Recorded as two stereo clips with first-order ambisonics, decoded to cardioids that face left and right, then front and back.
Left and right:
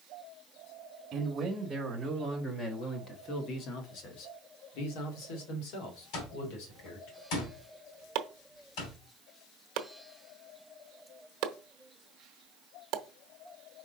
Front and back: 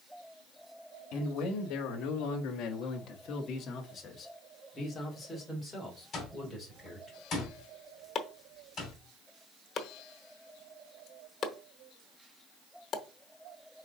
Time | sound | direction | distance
1.1 | a man speaking | 25° right | 1.4 m
6.1 | an alarm clock | 65° left | 3 m
8.2 | chopping | 60° right | 0.9 m